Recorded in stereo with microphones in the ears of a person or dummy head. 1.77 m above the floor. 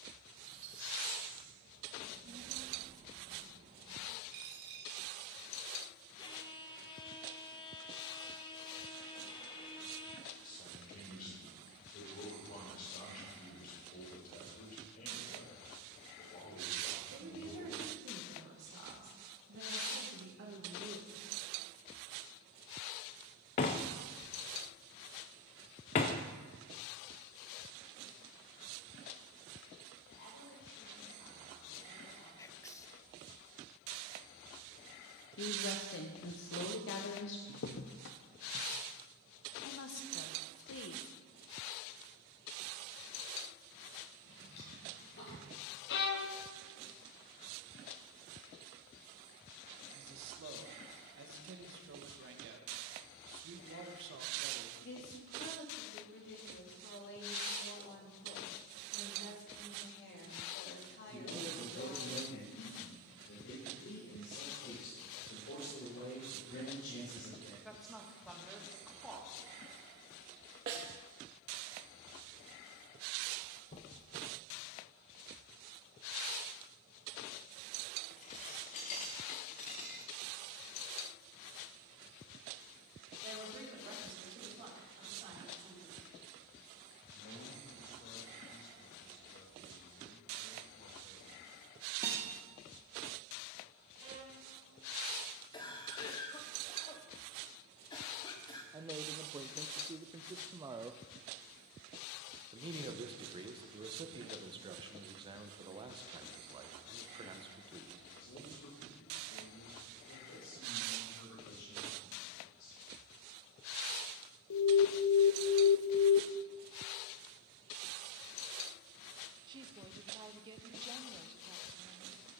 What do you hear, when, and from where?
0.4 s a squeak: 35° right (ahead or behind), 0.9 m
2.0 s a child speaking: 30° right (ahead or behind), 1.1 m
4.3 s a dropped coin: 60° right (ahead or behind), 3 m
6.2 s a violin: 25° left (ahead or behind), 1.5 m
10.4 s a man speaking: 50° left (ahead or behind), 6 m
17.1 s a woman speaking: 55° right (ahead or behind), 2 m
23.6 s a door slam: 25° left (ahead or behind), 0.7 m
30.1 s a woman speaking: 70° left (ahead or behind), 7.5 m
32.4 s whispering: 20° left (ahead or behind), 0.7 m
35.4 s a woman speaking: 65° left (ahead or behind), 1.2 m
37.5 s a crack: 50° left (ahead or behind), 0.8 m
39.6 s a woman speaking: 60° left (ahead or behind), 1.3 m
44.2 s a drawer: 65° left (ahead or behind), 7 m
45.9 s a violin: 60° left (ahead or behind), 1.2 m
49.9 s a man speaking: 65° right (ahead or behind), 1.8 m
54.8 s a woman speaking: 65° left (ahead or behind), 3 m
61.1 s a man speaking: 70° left (ahead or behind), 7 m
67.6 s a woman speaking: centre (ahead or behind), 2.5 m
70.7 s a snare drum: 25° right (ahead or behind), 1.2 m
73.7 s a squeak: 35° left (ahead or behind), 1.1 m
78.1 s dishes clattering: 25° left (ahead or behind), 0.8 m
83.2 s a woman speaking: 35° right (ahead or behind), 5 m
87.1 s a man speaking: 50° left (ahead or behind), 5.5 m
92.0 s a guitar: 10° right (ahead or behind), 1.4 m
94.0 s a violin: 35° right (ahead or behind), 4 m
95.5 s a cough: 20° left (ahead or behind), 1.7 m
98.7 s a man speaking: 20° right (ahead or behind), 0.7 m
102.5 s a man speaking: 25° right (ahead or behind), 1.1 m
108.1 s a man speaking: 85° left, 3.5 m
110.1 s a man speaking: 80° left, 7.5 m
114.5 s an alarm: 65° left (ahead or behind), 0.6 m
119.5 s a woman speaking: 25° right (ahead or behind), 1.1 m